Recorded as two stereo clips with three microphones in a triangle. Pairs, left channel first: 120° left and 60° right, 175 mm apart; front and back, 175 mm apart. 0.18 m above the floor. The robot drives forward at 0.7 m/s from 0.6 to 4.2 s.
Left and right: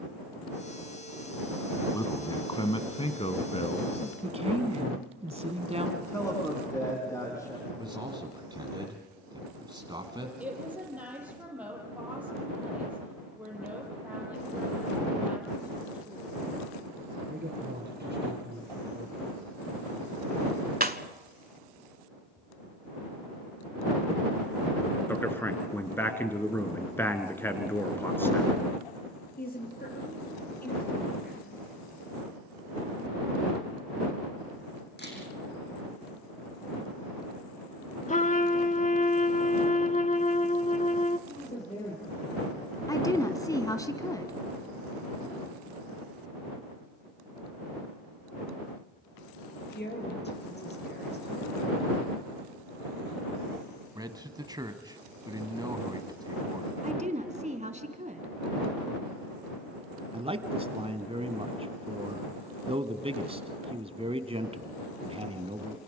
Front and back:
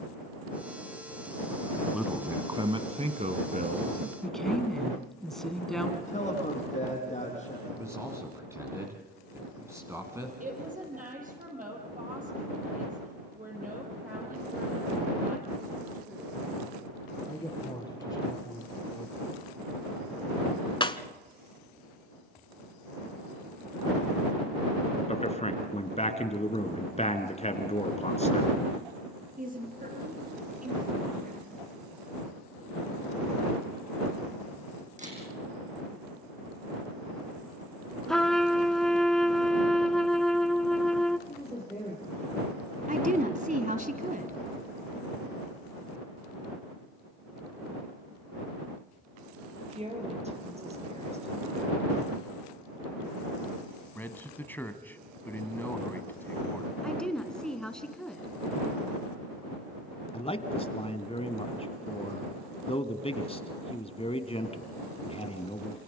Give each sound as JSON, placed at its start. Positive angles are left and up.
{"t": 1.9, "sound": "a man speaking", "azimuth_deg": 95, "distance_m": 1.0}
{"t": 4.2, "sound": "a woman speaking", "azimuth_deg": -85, "distance_m": 2.0}
{"t": 6.0, "sound": "a man speaking", "azimuth_deg": 45, "distance_m": 8.5}
{"t": 7.7, "sound": "a man speaking", "azimuth_deg": -115, "distance_m": 1.7}
{"t": 10.4, "sound": "a woman speaking", "azimuth_deg": -140, "distance_m": 6.0}
{"t": 17.3, "sound": "a man speaking", "azimuth_deg": -70, "distance_m": 3.5}
{"t": 20.8, "sound": "breaking glass", "azimuth_deg": -55, "distance_m": 0.9}
{"t": 25.1, "sound": "a man speaking", "azimuth_deg": 45, "distance_m": 2.0}
{"t": 29.4, "sound": "a woman speaking", "azimuth_deg": 145, "distance_m": 4.5}
{"t": 35.0, "sound": "a camera shutter", "azimuth_deg": 135, "distance_m": 6.0}
{"t": 38.1, "sound": "a trumpet", "azimuth_deg": 85, "distance_m": 0.6}
{"t": 41.3, "sound": "a woman speaking", "azimuth_deg": 75, "distance_m": 5.0}
{"t": 42.9, "sound": "a woman speaking", "azimuth_deg": -175, "distance_m": 1.6}
{"t": 49.7, "sound": "a woman speaking", "azimuth_deg": 130, "distance_m": 5.5}
{"t": 54.0, "sound": "a man speaking", "azimuth_deg": -60, "distance_m": 1.0}
{"t": 56.8, "sound": "a woman speaking", "azimuth_deg": -85, "distance_m": 2.5}
{"t": 60.1, "sound": "a man speaking", "azimuth_deg": -30, "distance_m": 1.4}